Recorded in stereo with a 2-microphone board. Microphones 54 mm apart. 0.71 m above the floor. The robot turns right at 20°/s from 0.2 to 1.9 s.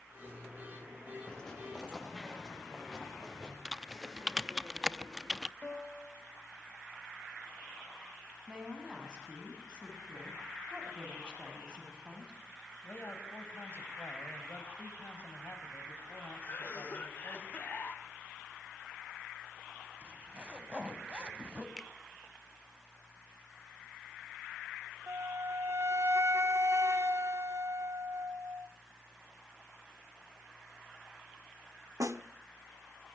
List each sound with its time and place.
1.3 s footsteps: 15° left (ahead or behind), 10 m; by 3.5 s centre (ahead or behind), 8.5 m
3.6 s typing on a keyboard: 5° right (ahead or behind), 0.6 m
5.6 s a piano: 30° left (ahead or behind), 3.5 m
8.5 s a woman speaking: 15° right (ahead or behind), 7 m
12.8 s a man speaking: 35° left (ahead or behind), 3.5 m
16.4 s a cough: 35° left (ahead or behind), 2.5 m
20.0 s a zipper: 20° right (ahead or behind), 2 m
21.8 s a finger snap: 5° left (ahead or behind), 1.6 m
25.1 s a flute: 60° right (ahead or behind), 1.3 m
32.0 s a snare drum: 75° right (ahead or behind), 0.7 m